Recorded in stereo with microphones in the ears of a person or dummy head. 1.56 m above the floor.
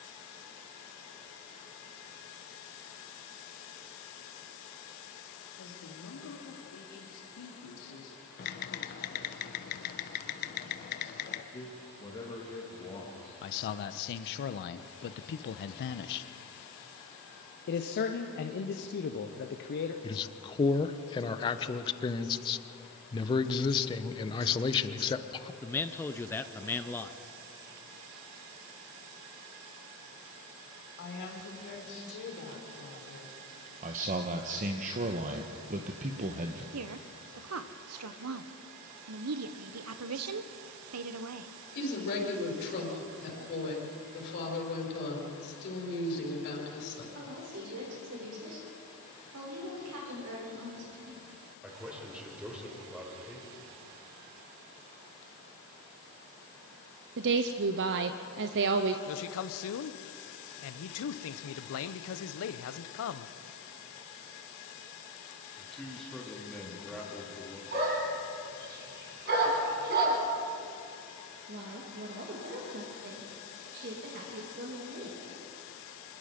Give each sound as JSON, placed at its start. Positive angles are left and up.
{"t": 5.6, "sound": "a man speaking", "side_deg": 85, "distance_m": 3.0}
{"t": 8.4, "sound": "typing on a keyboard", "side_deg": 45, "distance_m": 1.2}
{"t": 11.5, "sound": "a man speaking", "side_deg": 25, "distance_m": 2.5}
{"t": 13.4, "sound": "a man speaking", "side_deg": 50, "distance_m": 0.8}
{"t": 17.7, "sound": "a man speaking", "side_deg": 50, "distance_m": 1.0}
{"t": 20.0, "sound": "a man speaking", "side_deg": 20, "distance_m": 1.0}
{"t": 25.6, "sound": "a man speaking", "side_deg": 10, "distance_m": 0.6}
{"t": 31.0, "sound": "a woman speaking", "side_deg": 60, "distance_m": 4.5}
{"t": 33.8, "sound": "a man speaking", "side_deg": -40, "distance_m": 1.1}
{"t": 36.7, "sound": "a woman speaking", "side_deg": -85, "distance_m": 1.0}
{"t": 41.8, "sound": "a woman speaking", "side_deg": 55, "distance_m": 6.0}
{"t": 47.1, "sound": "a woman speaking", "side_deg": -75, "distance_m": 6.0}
{"t": 51.6, "sound": "a man speaking", "side_deg": -10, "distance_m": 5.5}
{"t": 57.2, "sound": "a woman speaking", "side_deg": -65, "distance_m": 0.8}
{"t": 59.1, "sound": "a man speaking", "side_deg": 70, "distance_m": 0.9}
{"t": 65.6, "sound": "a man speaking", "side_deg": -5, "distance_m": 2.5}
{"t": 67.7, "sound": "a dog barking", "side_deg": -55, "distance_m": 5.0}
{"t": 71.5, "sound": "a woman speaking", "side_deg": -55, "distance_m": 2.5}